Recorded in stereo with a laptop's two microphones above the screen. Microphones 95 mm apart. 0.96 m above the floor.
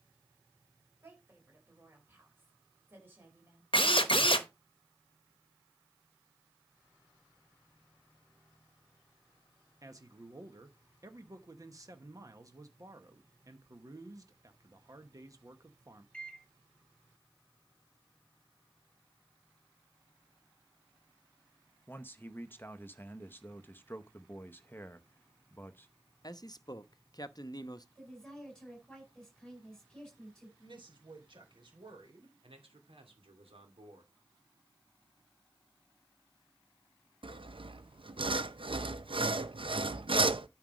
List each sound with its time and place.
1.0 s a woman speaking: 25° right (ahead or behind), 4 m
3.7 s a drill: 60° left (ahead or behind), 0.9 m
9.8 s a man speaking: 35° right (ahead or behind), 1.1 m
16.1 s a microwave: 10° left (ahead or behind), 0.5 m
21.9 s a man speaking: 20° left (ahead or behind), 0.7 m
26.2 s a man speaking: 45° left (ahead or behind), 0.8 m
27.9 s a woman speaking: 5° left (ahead or behind), 5 m
30.6 s a woman speaking: 60° right (ahead or behind), 4 m
32.4 s a man speaking: 75° right (ahead or behind), 2.5 m
37.2 s sawing: 65° right (ahead or behind), 0.6 m